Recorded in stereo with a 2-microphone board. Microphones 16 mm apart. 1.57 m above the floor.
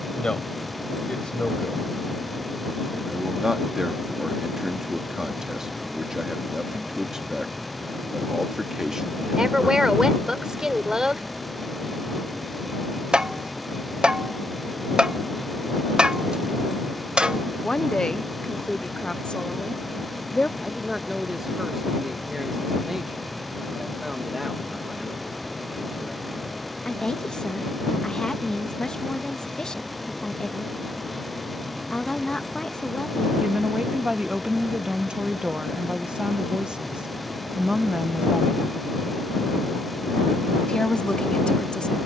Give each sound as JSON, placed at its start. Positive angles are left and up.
{"t": 0.2, "sound": "a man speaking", "side_deg": 75}
{"t": 3.1, "sound": "a man speaking", "side_deg": -30}
{"t": 9.4, "sound": "a woman speaking", "side_deg": -35}
{"t": 13.1, "sound": "tapping", "side_deg": -60}
{"t": 17.6, "sound": "a woman speaking", "side_deg": 55}
{"t": 20.6, "sound": "a man speaking", "side_deg": -30}
{"t": 26.9, "sound": "a woman speaking", "side_deg": 50}
{"t": 33.4, "sound": "a woman speaking", "side_deg": -70}
{"t": 40.7, "sound": "a woman speaking", "side_deg": 70}